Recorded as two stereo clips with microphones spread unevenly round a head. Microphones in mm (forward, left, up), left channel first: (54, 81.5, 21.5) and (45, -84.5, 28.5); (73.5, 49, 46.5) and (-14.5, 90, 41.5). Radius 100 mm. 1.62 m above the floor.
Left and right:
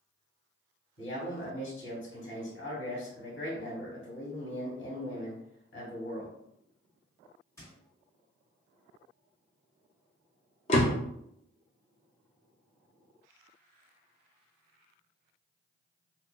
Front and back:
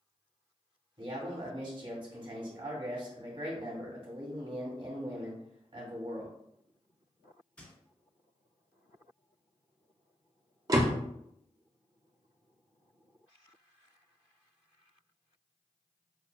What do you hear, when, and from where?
1.0 s a man speaking: 120° left, 2.0 m
7.6 s a squeak: 30° left, 1.6 m
10.7 s a door slam: 125° left, 0.5 m